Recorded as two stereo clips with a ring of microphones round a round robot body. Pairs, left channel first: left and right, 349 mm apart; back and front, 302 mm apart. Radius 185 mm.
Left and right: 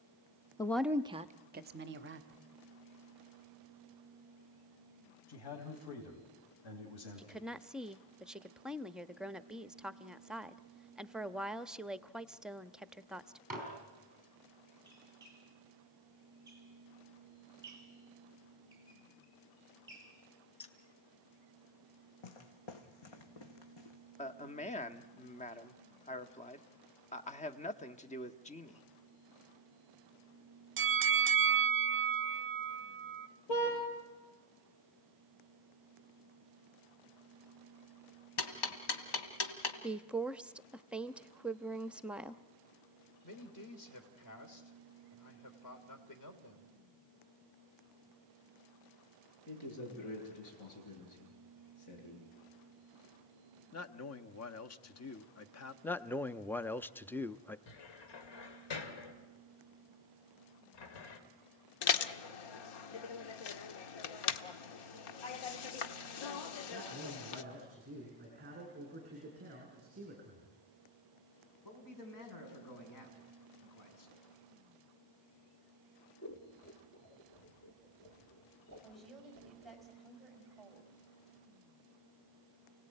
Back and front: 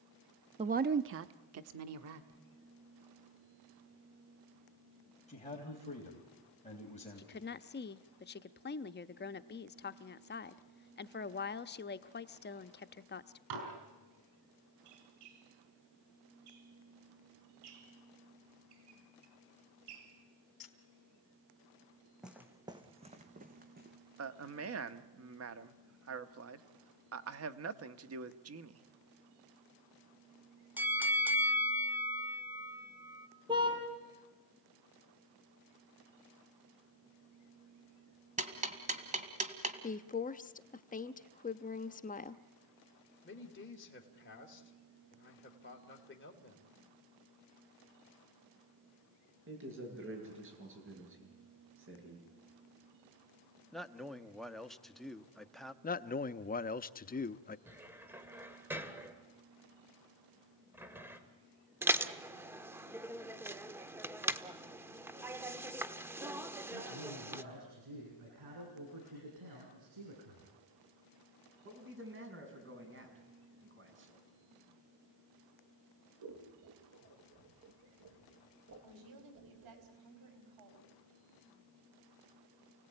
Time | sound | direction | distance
0.6 | a woman speaking | 30° left | 0.6 m
5.3 | a man speaking | 110° left | 3 m
7.2 | a woman speaking | 175° right | 0.7 m
13.5 | dishes clattering | 25° right | 4.5 m
14.8 | a squeak | 10° right | 7 m
20.6 | keys jangling | 165° left | 2.5 m
22.2 | footsteps | 90° left | 2.5 m
24.2 | a man speaking | 25° left | 1.2 m
30.8 | a bell | 80° right | 0.7 m
33.5 | a car horn | 75° left | 6 m
38.4 | ticking | 70° left | 2.5 m
39.8 | a woman speaking | 175° right | 0.8 m
43.2 | a man speaking | 130° left | 2.5 m
49.5 | a man speaking | 50° left | 9 m
53.7 | a man speaking | 90° left | 1.1 m
55.8 | a man speaking | 170° left | 0.6 m
57.7 | a cupboard door | 85° left | 2.5 m
61.8 | dishes clattering | 85° left | 1.1 m
66.7 | a man speaking | 25° right | 7.5 m
71.7 | a man speaking | 50° left | 5.5 m
76.2 | scissors | 30° left | 5 m
78.8 | a woman speaking | straight ahead | 4.5 m